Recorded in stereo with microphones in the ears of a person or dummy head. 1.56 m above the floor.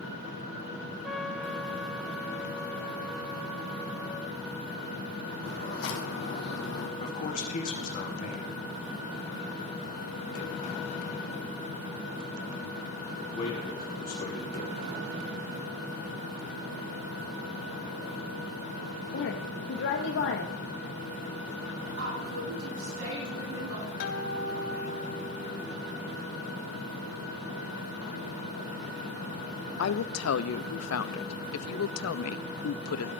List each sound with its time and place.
1.0 s a trumpet: 5° left (ahead or behind), 0.8 m
5.4 s footsteps: 50° left (ahead or behind), 4 m; by 6.9 s 55° left (ahead or behind), 3 m
7.0 s a man speaking: 50° left (ahead or behind), 2 m
13.3 s a man speaking: 55° left (ahead or behind), 4 m
19.1 s a woman speaking: 75° left (ahead or behind), 1.6 m
22.0 s a woman speaking: 85° right, 9.5 m
24.0 s a guitar: 70° left (ahead or behind), 3.5 m
29.8 s a woman speaking: 75° left (ahead or behind), 0.7 m